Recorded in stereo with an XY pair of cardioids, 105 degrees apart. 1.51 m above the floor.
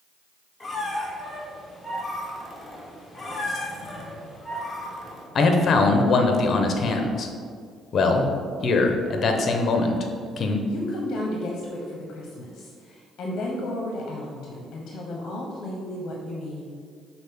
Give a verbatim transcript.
I had found one of the honest hands. Well, here, at that same moment, King... You come down to Guestwick for the Christmas, and then go over to Allington and tell them all plainly what you need.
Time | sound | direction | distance
0.6 | a squeak | 20° left | 1.4 m
5.3 | a man speaking | 50° left | 0.9 m
10.7 | a woman speaking | 60° left | 0.9 m